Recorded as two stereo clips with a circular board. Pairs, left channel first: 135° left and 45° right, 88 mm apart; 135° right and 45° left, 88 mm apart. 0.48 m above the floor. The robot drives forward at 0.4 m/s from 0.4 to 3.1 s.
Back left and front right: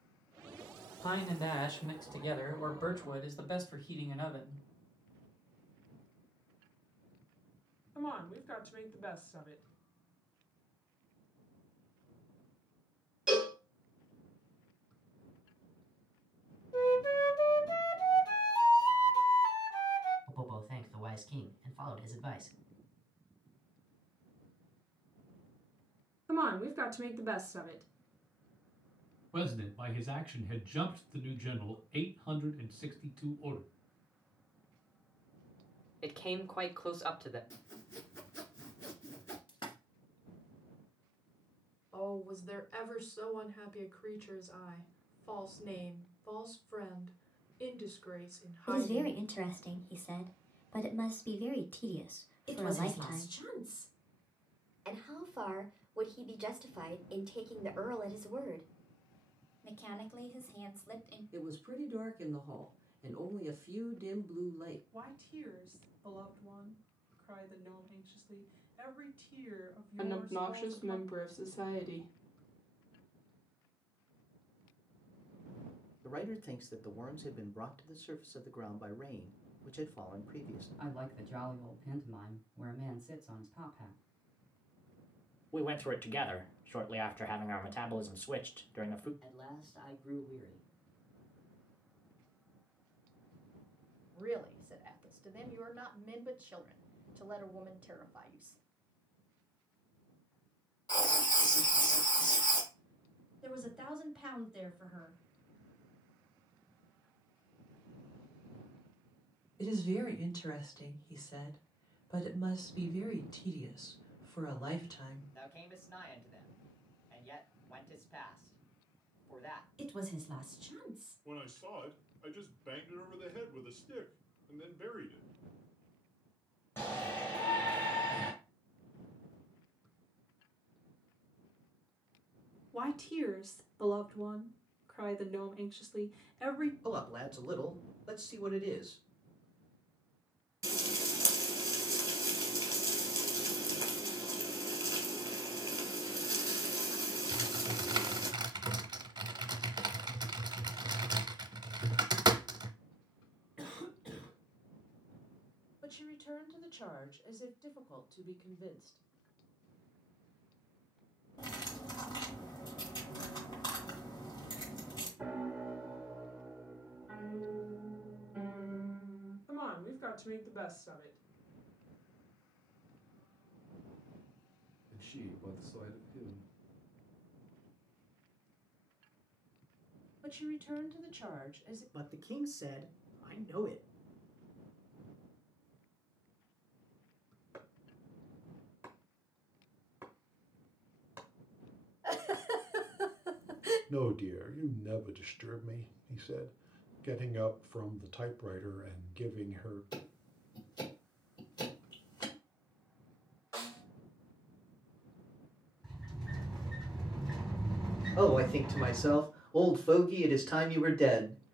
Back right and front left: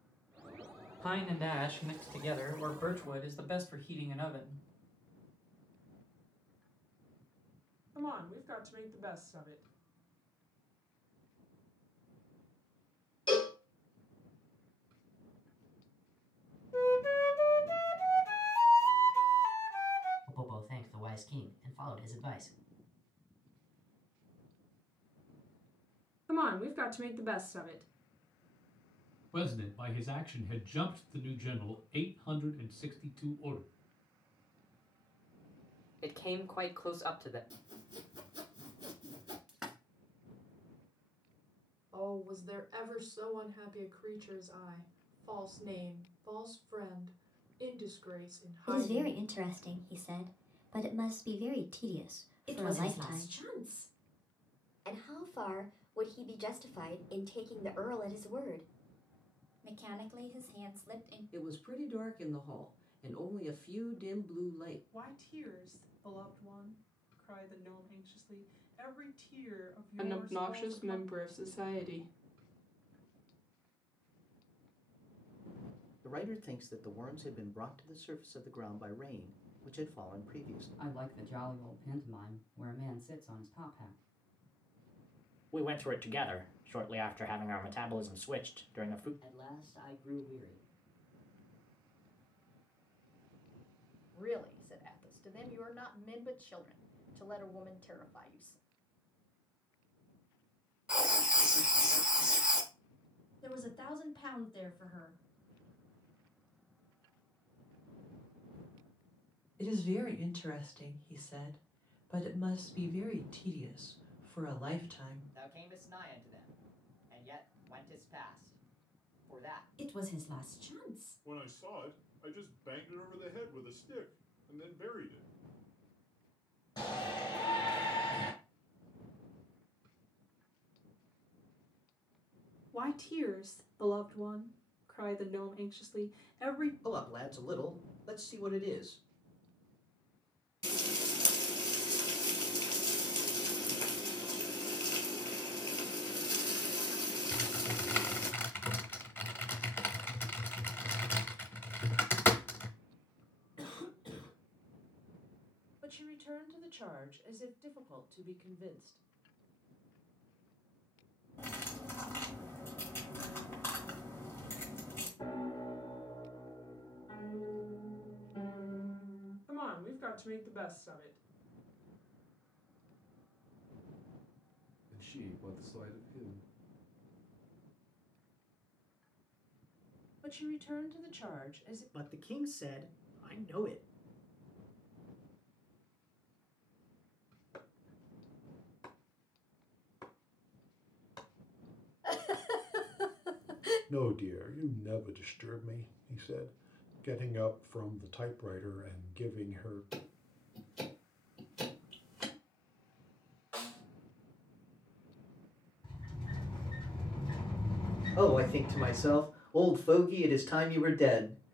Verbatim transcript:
Pine and ash mixed together, or birchwood, is the best for heating an oven. Come on, we've got to make the best of it. Popo thanked the wise king and followed his advice. Come on, we've got to make the best of it. The president, by his action, had jumped the new general eight hundred sixty-two orders. It came quite close up to them. Oh, was there ever so unhappy a creature as I? False name, false friend, in disgrace, in hiding. It is very interesting, he said, but it must be very tedious it for a lifetime. It was his last chance. And how far would he be justified in taking the Earl at his word? Mechanically, his hand slipped in. It was pretty dark in the hall, and only a few dim blue light. Why tears, beloved one? Cried the gnome anxiously. Every tear of yours. An obnoxious member of society. The writer thinks that the worms had been brought to the surface of the ground by rain, which had fallen previously. I like the jolly old pantomime where a man sits on his top hat. We went through it together, shortly after having our metabolism switched during a fruit. At last I grew weary. Really, said Athos, to them you are not men but children, to let a woman terrify you. There was a thousand pounds there for her. It is very interesting, he said, but it must be very tedious for a lifetime. Thou camest nigh unto them, and yet wentest past. For that. It was his last chance. When I saw it, I just banged it over the head with a stick, and then buried it. Why tears, beloved one? Cried the gnome anxiously. Every... Pull up, lads, a little. Let's see what it is. But she returned to the charge as if difficult to be convinced. Come on, we've got to make the best of it. And she, by the side of him. But she returned to the charge as if... But the king said, I know it. No, dear, you never disturb me, he said, getting up from the typewriter and giving her... Oh, I think to myself, old fogey, it is time you were dead.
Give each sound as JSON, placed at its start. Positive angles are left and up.
{"t": 1.0, "sound": "a man speaking", "azimuth_deg": 145, "distance_m": 1.1}
{"t": 8.0, "sound": "a woman speaking", "azimuth_deg": 75, "distance_m": 0.9}
{"t": 13.3, "sound": "a cowbell", "azimuth_deg": -125, "distance_m": 1.7}
{"t": 16.7, "sound": "a flute", "azimuth_deg": 170, "distance_m": 0.8}
{"t": 20.3, "sound": "a man speaking", "azimuth_deg": -135, "distance_m": 3.0}
{"t": 26.3, "sound": "a woman speaking", "azimuth_deg": -20, "distance_m": 0.7}
{"t": 29.3, "sound": "a man speaking", "azimuth_deg": -125, "distance_m": 2.5}
{"t": 36.0, "sound": "a man speaking", "azimuth_deg": -150, "distance_m": 1.0}
{"t": 37.5, "sound": "sawing", "azimuth_deg": 75, "distance_m": 1.3}
{"t": 39.5, "sound": "a splash", "azimuth_deg": 130, "distance_m": 1.4}
{"t": 41.9, "sound": "a woman speaking", "azimuth_deg": 80, "distance_m": 1.6}
{"t": 48.7, "sound": "a woman speaking", "azimuth_deg": 90, "distance_m": 0.9}
{"t": 52.5, "sound": "a woman speaking", "azimuth_deg": 120, "distance_m": 2.0}
{"t": 54.9, "sound": "a woman speaking", "azimuth_deg": -125, "distance_m": 1.3}
{"t": 59.6, "sound": "a woman speaking", "azimuth_deg": 90, "distance_m": 1.0}
{"t": 61.3, "sound": "a woman speaking", "azimuth_deg": -75, "distance_m": 1.1}
{"t": 64.9, "sound": "a woman speaking", "azimuth_deg": -110, "distance_m": 1.9}
{"t": 70.0, "sound": "a woman speaking", "azimuth_deg": 145, "distance_m": 1.1}
{"t": 76.0, "sound": "a man speaking", "azimuth_deg": 175, "distance_m": 0.8}
{"t": 80.8, "sound": "a man speaking", "azimuth_deg": -130, "distance_m": 2.5}
{"t": 85.5, "sound": "a man speaking", "azimuth_deg": 175, "distance_m": 0.8}
{"t": 89.2, "sound": "a man speaking", "azimuth_deg": -135, "distance_m": 2.5}
{"t": 94.2, "sound": "a woman speaking", "azimuth_deg": -90, "distance_m": 0.8}
{"t": 100.9, "sound": "writing", "azimuth_deg": 120, "distance_m": 1.0}
{"t": 103.4, "sound": "a woman speaking", "azimuth_deg": -125, "distance_m": 2.5}
{"t": 109.6, "sound": "a woman speaking", "azimuth_deg": 155, "distance_m": 2.0}
{"t": 115.3, "sound": "a man speaking", "azimuth_deg": 90, "distance_m": 1.4}
{"t": 119.8, "sound": "a woman speaking", "azimuth_deg": -130, "distance_m": 2.5}
{"t": 121.2, "sound": "a man speaking", "azimuth_deg": -140, "distance_m": 1.4}
{"t": 126.8, "sound": "a shout", "azimuth_deg": -160, "distance_m": 1.8}
{"t": 132.7, "sound": "a woman speaking", "azimuth_deg": -135, "distance_m": 1.1}
{"t": 136.8, "sound": "a man speaking", "azimuth_deg": -120, "distance_m": 1.5}
{"t": 140.6, "sound": "frying", "azimuth_deg": -95, "distance_m": 2.0}
{"t": 147.3, "sound": "typing on a keyboard", "azimuth_deg": -70, "distance_m": 0.5}
{"t": 153.6, "sound": "a cough", "azimuth_deg": -125, "distance_m": 2.5}
{"t": 155.8, "sound": "a woman speaking", "azimuth_deg": 105, "distance_m": 1.2}
{"t": 161.4, "sound": "cutlery clinking", "azimuth_deg": 165, "distance_m": 1.3}
{"t": 165.2, "sound": "a piano", "azimuth_deg": -120, "distance_m": 0.7}
{"t": 169.5, "sound": "a woman speaking", "azimuth_deg": 160, "distance_m": 1.6}
{"t": 174.9, "sound": "a man speaking", "azimuth_deg": -175, "distance_m": 1.8}
{"t": 180.2, "sound": "a woman speaking", "azimuth_deg": -100, "distance_m": 1.2}
{"t": 181.9, "sound": "a man speaking", "azimuth_deg": -70, "distance_m": 1.0}
{"t": 187.5, "sound": "chopping", "azimuth_deg": -110, "distance_m": 1.1}
{"t": 192.0, "sound": "a giggle", "azimuth_deg": -100, "distance_m": 0.5}
{"t": 193.9, "sound": "a man speaking", "azimuth_deg": -100, "distance_m": 0.8}
{"t": 199.9, "sound": "ticking", "azimuth_deg": 140, "distance_m": 1.6}
{"t": 203.5, "sound": "a snare drum", "azimuth_deg": 160, "distance_m": 1.7}
{"t": 205.8, "sound": "a sliding door", "azimuth_deg": -135, "distance_m": 2.5}
{"t": 208.2, "sound": "a man speaking", "azimuth_deg": -155, "distance_m": 1.4}